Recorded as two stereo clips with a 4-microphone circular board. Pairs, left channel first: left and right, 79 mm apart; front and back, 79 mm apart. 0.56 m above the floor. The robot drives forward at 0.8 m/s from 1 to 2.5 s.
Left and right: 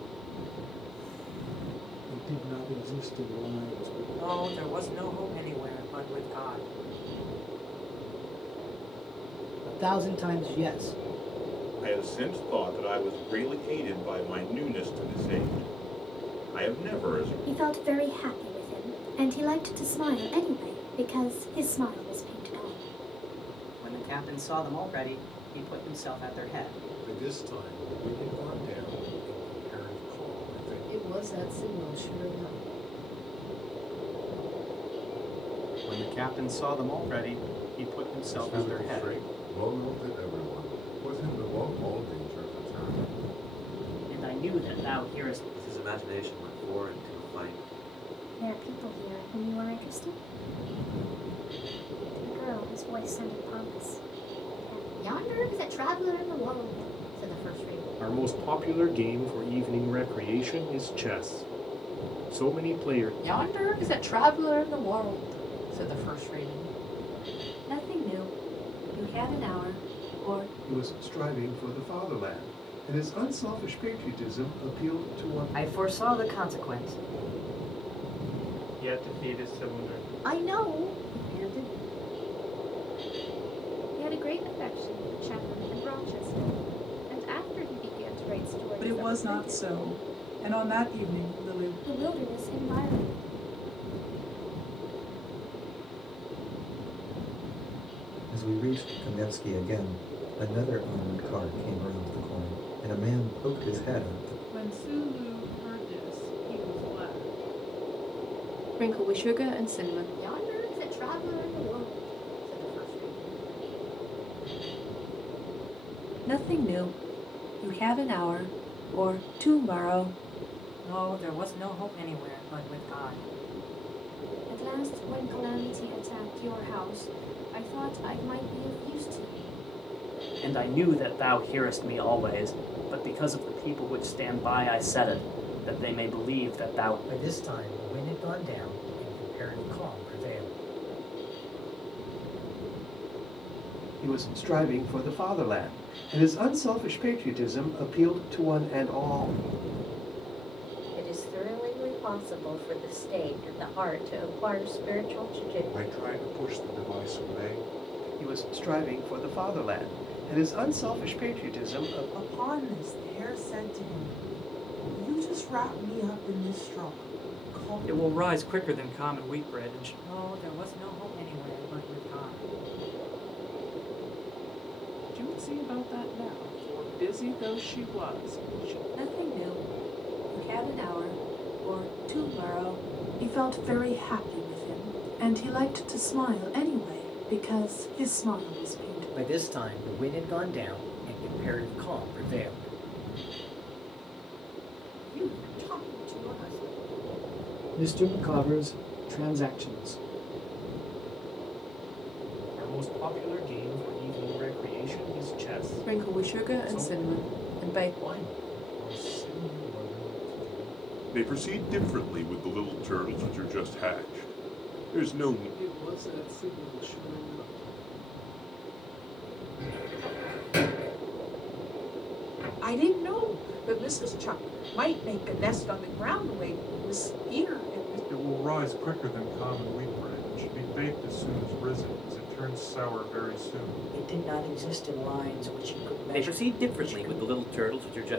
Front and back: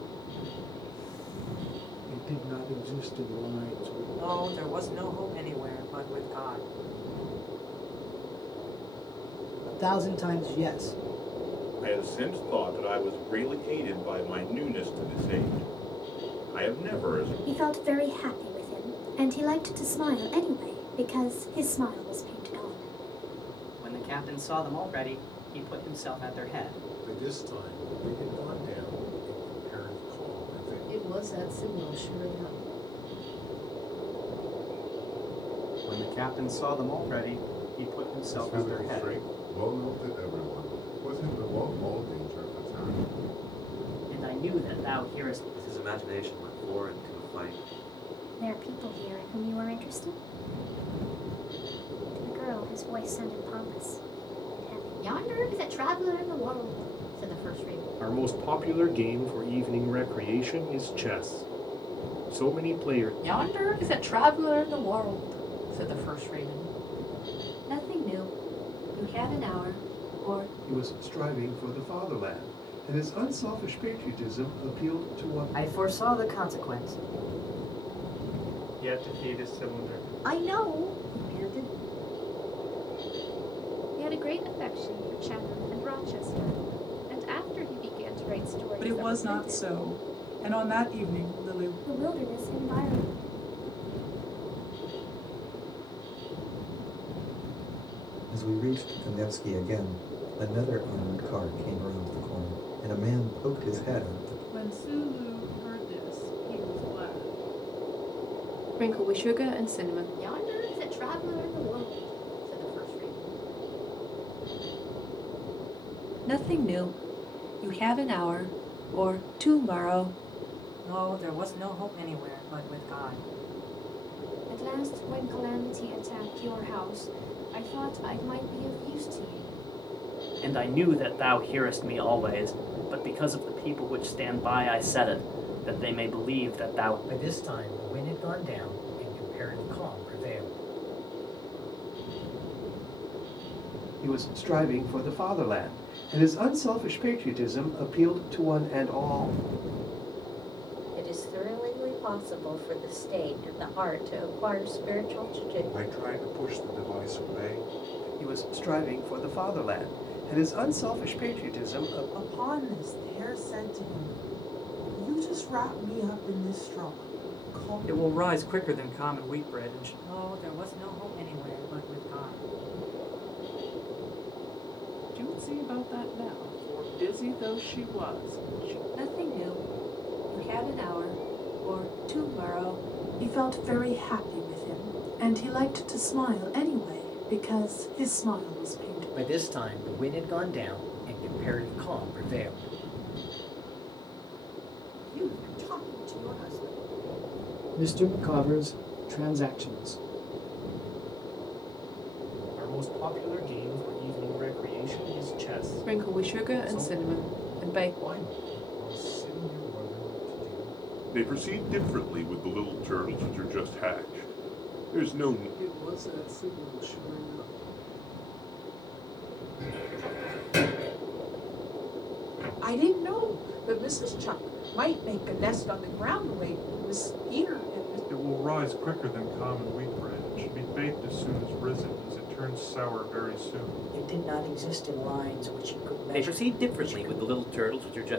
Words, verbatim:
It did not exist in lines. No, there was no hope anywhere but with God. A thousand times yes. I have since thought that I was greatly aided by my newness to this age. I have never... He felt very happy with him, and he liked to smile anyway, because his smile was painted on. When the captain saw them already, he put himself at their head. By this time, we had gone down in comparative calm, I think. It was that signal, sure enough. When the captain saw them already, he put himself at their head. Well known to everyone, put him below all danger of attack. And I knew that thou hearest. His imagination went forward into a fight. There are people here in whom you are interested? To the girl, his voice sounded pompous. Yonder is a traveler in the world, said the first raven. Our most popular game for evening recreation is chess. So many players. Yonder is a traveler in the world, said the first raven. Nothing new. You have an hour, or... He was striving for the fatherland, and his unselfish patriotism appealed to what... I foresaw the consequence. He had to feed his cylinder. I know, he panted. He had a great affection for Chatham and Rochester, and after he began to write stories... But it was not so, and on that evening, Lily... The wilderness environment. As we reached Nevsky again, another armored car came around the corner, and a man poked his head out. When Sulu heard this, he was glad. Sprinkle with sugar and cinnamon. Yonder is a traveler in the world, said the first raven. Nothing new. You have an hour, or tomorrow. No, there was no hope anywhere but with God. At last, when calamity attacked your house, I thought I might be of use to you. And I knew that thou hearest me always, but because of the people which stand by I said it, that they may believe that thou... By this time the wind had gone down, and comparative calm prevailed. He was striving for the fatherland, and his unselfish patriotism appealed to one and all. It is thrillingly possible for the state and the art to acquire spiritual tradition. By trying to push the device away. He was striving for the fatherland, and his unselfish patriotism... Upon this, the hare said to him, "You just wrap me up in this straw. Call it will rise quicker than common wheat bread and... Oh, there was no hope anywhere but with God." You would see about that now, for busy though she was, she... Nothing new. You have an hour, or tomorrow. He felt very happy with him, and he liked to smile anyway, because his smile was painted. By this time, the wind had gone down, and comparative calm prevailed. You've been talking to your husband. Mister Micawber's Transactions. Our most popular game for evening recreation is chess. Sprinkle with sugar and so cinnamon, and bake wine. They proceed differently with the little turtles which are just hatched. There's no need. It was that signal, sure enough. I didn't know that Missus Chuck might make a nest on the ground the way it was here. It will rise quicker than common wheat bread and should be baked as soon as risen, as it turns sour very soon. It did not exist in lines which you could measure. They proceed differently with the little turtles which are just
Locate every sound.
2.1 s a man speaking: 105° right, 1.2 m; by 4.1 s 120° right, 1.3 m
4.2 s a man speaking: 145° right, 2.0 m
9.7 s a man speaking: 30° right, 0.7 m
11.8 s a man speaking: 30° left, 0.9 m
17.5 s a woman speaking: 140° right, 1.0 m
23.8 s a man speaking: 70° left, 1.4 m
27.0 s a man speaking: 170° right, 2 m
30.9 s a woman speaking: 135° right, 1.7 m
35.9 s a man speaking: 5° left, 1.1 m
38.3 s a man speaking: 155° left, 1.9 m
44.1 s a man speaking: 170° left, 1.4 m
45.5 s a man speaking: 135° right, 2.0 m
48.4 s a woman speaking: 85° left, 1.0 m
55.0 s a woman speaking: 115° left, 1.4 m
58.0 s a man speaking: 140° right, 0.7 m
63.2 s a woman speaking: 130° left, 1.7 m
67.7 s a woman speaking: 170° right, 1.5 m
70.7 s a man speaking: 165° left, 1.6 m
75.5 s a man speaking: 15° left, 1.3 m
78.8 s a man speaking: 160° right, 2.5 m
80.2 s a woman speaking: 140° right, 0.7 m
84.0 s a woman speaking: 105° left, 0.7 m
88.8 s a woman speaking: 130° right, 1.1 m
91.9 s a woman speaking: 170° left, 1.0 m
98.3 s a man speaking: 155° left, 1.8 m
104.5 s a woman speaking: 25° right, 1.3 m
108.8 s a woman speaking: 135° right, 0.6 m
110.2 s a woman speaking: 80° left, 1.3 m
116.3 s a woman speaking: 80° left, 0.6 m
120.8 s a man speaking: 150° left, 0.9 m
124.5 s a woman speaking: 145° right, 2 m
130.4 s a man speaking: 120° left, 0.8 m
137.1 s a man speaking: 110° left, 1.7 m
144.0 s a man speaking: 175° left, 1.6 m
150.9 s a woman speaking: 165° right, 2 m
155.7 s a man speaking: 170° right, 1.3 m
158.2 s a man speaking: 30° right, 0.7 m
162.1 s a woman speaking: 165° right, 2.5 m
167.9 s a man speaking: 5° left, 0.6 m
170.0 s a man speaking: 130° left, 0.8 m
175.2 s a woman speaking: 155° right, 0.7 m
178.9 s a woman speaking: 145° right, 1.8 m
183.2 s a woman speaking: 45° left, 1.6 m
189.2 s a man speaking: 130° right, 0.8 m
195.0 s a woman speaking: 155° right, 1.5 m
197.8 s a man speaking: 150° right, 1.3 m
202.6 s a man speaking: 170° left, 2.5 m
205.9 s a woman speaking: 115° left, 0.7 m
208.0 s a man speaking: 150° left, 1.8 m
211.1 s a man speaking: 160° left, 0.6 m
215.6 s a woman speaking: 150° left, 1.2 m
219.6 s a cupboard door: 150° right, 1.2 m
222.6 s a woman speaking: 175° right, 2.5 m
228.1 s a man speaking: 115° left, 1.4 m
233.9 s a man speaking: 175° left, 2.5 m
236.1 s a man speaking: 130° right, 0.6 m